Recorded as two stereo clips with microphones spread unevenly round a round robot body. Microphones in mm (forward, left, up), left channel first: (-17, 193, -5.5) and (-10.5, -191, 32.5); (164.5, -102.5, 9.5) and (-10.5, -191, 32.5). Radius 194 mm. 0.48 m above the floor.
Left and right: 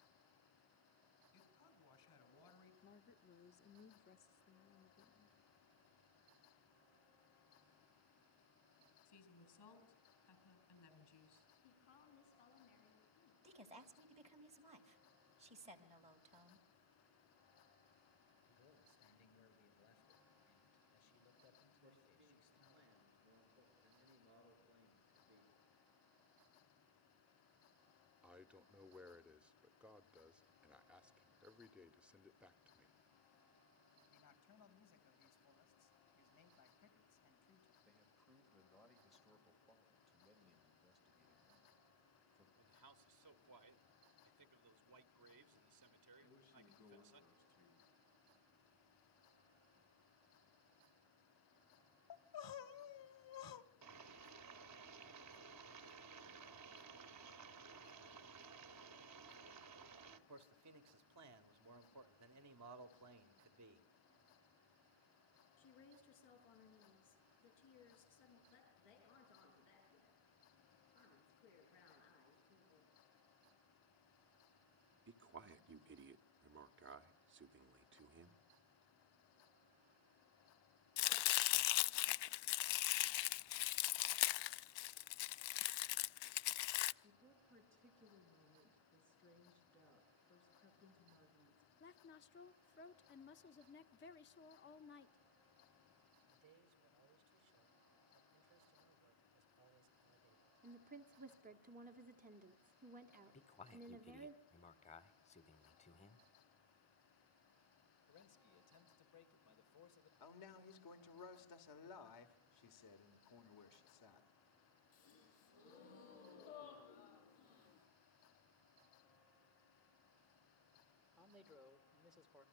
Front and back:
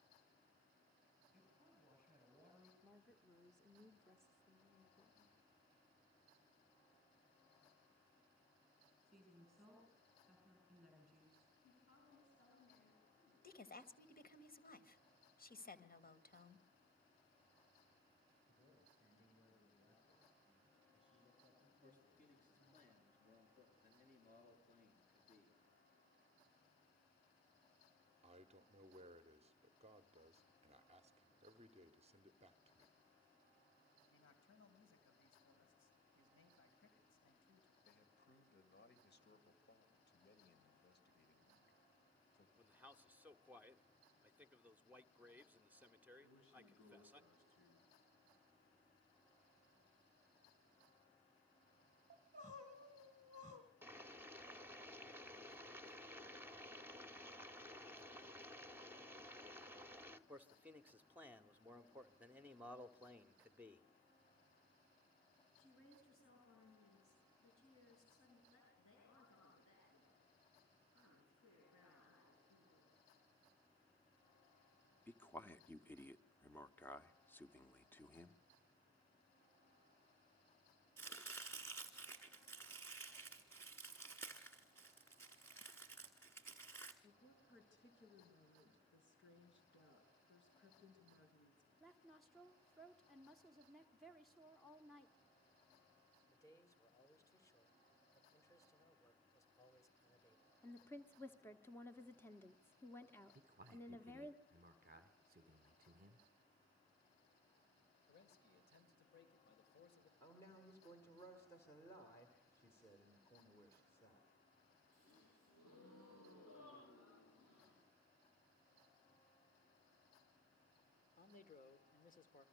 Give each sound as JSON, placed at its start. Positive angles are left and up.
{"t": 1.3, "sound": "a man speaking", "azimuth_deg": 125, "distance_m": 3.5}
{"t": 2.8, "sound": "a woman speaking", "azimuth_deg": 100, "distance_m": 0.7}
{"t": 9.1, "sound": "a woman speaking", "azimuth_deg": 115, "distance_m": 4.5}
{"t": 11.6, "sound": "a woman speaking", "azimuth_deg": 85, "distance_m": 5.0}
{"t": 13.4, "sound": "a woman speaking", "azimuth_deg": -15, "distance_m": 2.0}
{"t": 18.5, "sound": "a man speaking", "azimuth_deg": 105, "distance_m": 7.0}
{"t": 21.8, "sound": "a man speaking", "azimuth_deg": -25, "distance_m": 8.0}
{"t": 28.2, "sound": "a man speaking", "azimuth_deg": 175, "distance_m": 0.8}
{"t": 34.1, "sound": "a man speaking", "azimuth_deg": 50, "distance_m": 2.5}
{"t": 37.8, "sound": "a man speaking", "azimuth_deg": 5, "distance_m": 2.5}
{"t": 42.6, "sound": "a man speaking", "azimuth_deg": -65, "distance_m": 1.4}
{"t": 46.2, "sound": "a man speaking", "azimuth_deg": 40, "distance_m": 6.5}
{"t": 52.1, "sound": "crying", "azimuth_deg": 130, "distance_m": 1.1}
{"t": 53.8, "sound": "boiling", "azimuth_deg": -70, "distance_m": 1.5}
{"t": 60.3, "sound": "a man speaking", "azimuth_deg": -65, "distance_m": 1.5}
{"t": 65.6, "sound": "a woman speaking", "azimuth_deg": 70, "distance_m": 6.5}
{"t": 68.5, "sound": "a woman speaking", "azimuth_deg": 65, "distance_m": 6.0}
{"t": 75.1, "sound": "a man speaking", "azimuth_deg": -40, "distance_m": 1.0}
{"t": 81.0, "sound": "chopping", "azimuth_deg": 115, "distance_m": 0.5}
{"t": 87.0, "sound": "a woman speaking", "azimuth_deg": 5, "distance_m": 5.5}
{"t": 91.8, "sound": "a woman speaking", "azimuth_deg": 105, "distance_m": 0.8}
{"t": 96.3, "sound": "a man speaking", "azimuth_deg": -45, "distance_m": 2.5}
{"t": 100.6, "sound": "a woman speaking", "azimuth_deg": -30, "distance_m": 1.1}
{"t": 103.3, "sound": "a man speaking", "azimuth_deg": 155, "distance_m": 1.1}
{"t": 108.1, "sound": "a man speaking", "azimuth_deg": 50, "distance_m": 2.0}
{"t": 110.2, "sound": "a man speaking", "azimuth_deg": 100, "distance_m": 1.7}
{"t": 114.9, "sound": "a gasp", "azimuth_deg": 85, "distance_m": 9.0}
{"t": 121.2, "sound": "a man speaking", "azimuth_deg": 5, "distance_m": 1.6}